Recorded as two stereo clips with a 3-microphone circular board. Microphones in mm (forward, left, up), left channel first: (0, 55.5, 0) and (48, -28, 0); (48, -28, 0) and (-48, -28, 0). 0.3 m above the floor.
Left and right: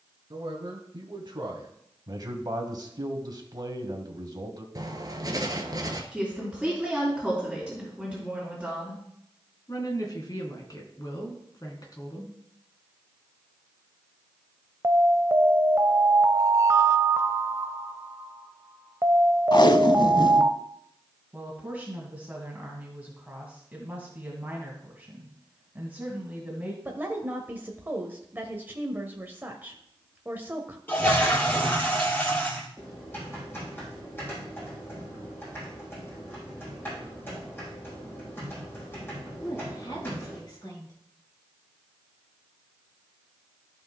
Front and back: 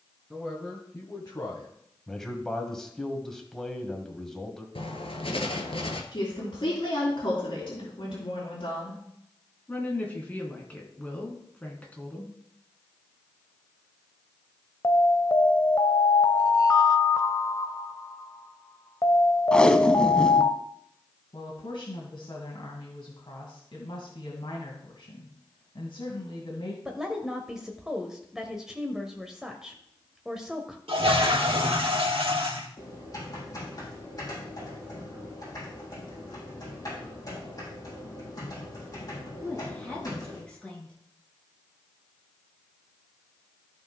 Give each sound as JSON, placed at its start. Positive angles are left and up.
{"t": 0.3, "sound": "a man speaking", "azimuth_deg": -90, "distance_m": 2.0}
{"t": 2.1, "sound": "a man speaking", "azimuth_deg": -80, "distance_m": 1.9}
{"t": 4.8, "sound": "writing", "azimuth_deg": -10, "distance_m": 1.5}
{"t": 6.1, "sound": "a woman speaking", "azimuth_deg": 30, "distance_m": 3.5}
{"t": 9.7, "sound": "a woman speaking", "azimuth_deg": 75, "distance_m": 2.5}
{"t": 14.8, "sound": "an alarm", "azimuth_deg": -20, "distance_m": 0.7}
{"t": 19.5, "sound": "tape being pulled", "azimuth_deg": 80, "distance_m": 0.6}
{"t": 21.3, "sound": "a woman speaking", "azimuth_deg": 10, "distance_m": 2.0}
{"t": 26.9, "sound": "a woman speaking", "azimuth_deg": -100, "distance_m": 1.0}
{"t": 30.9, "sound": "a toilet flushing", "azimuth_deg": -170, "distance_m": 3.0}
{"t": 32.8, "sound": "typing on a keyboard", "azimuth_deg": 50, "distance_m": 5.0}
{"t": 39.4, "sound": "a woman speaking", "azimuth_deg": 80, "distance_m": 4.0}